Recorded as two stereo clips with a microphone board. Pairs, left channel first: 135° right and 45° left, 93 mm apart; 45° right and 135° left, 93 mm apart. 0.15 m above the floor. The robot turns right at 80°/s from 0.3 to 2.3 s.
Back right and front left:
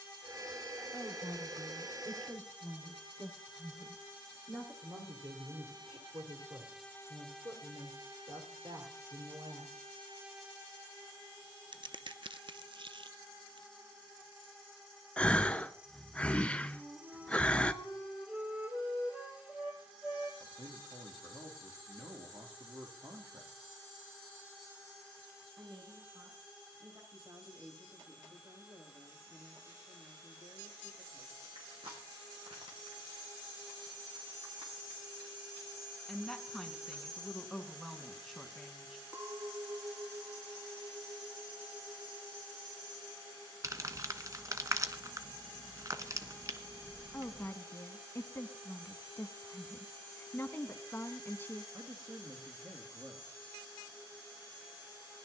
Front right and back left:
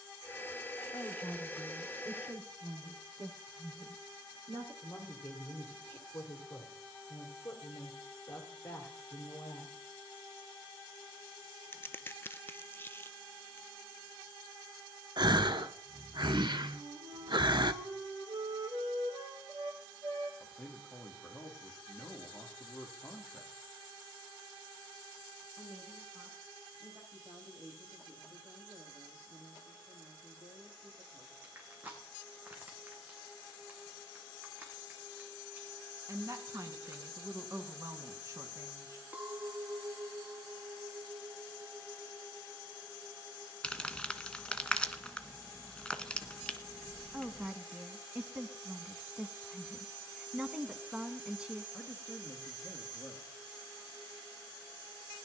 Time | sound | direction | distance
0.9 | a woman speaking | 15° right | 4.5 m
4.8 | a woman speaking | 20° left | 4 m
11.7 | a crack | 20° left | 0.6 m
15.2 | a gasp | 150° left | 0.6 m
16.7 | a flute | 115° left | 4 m
20.4 | a man speaking | 30° left | 4 m
25.6 | a woman speaking | 50° left | 5.5 m
27.1 | a woman speaking | 85° left | 9 m
31.4 | crushing | 65° left | 4 m
36.1 | a woman speaking | 140° left | 1.9 m
39.1 | a clink | 75° left | 0.8 m
43.6 | crumpling | 25° left | 1.2 m
47.1 | a woman speaking | 160° right | 1.1 m
51.7 | a man speaking | 20° left | 1.9 m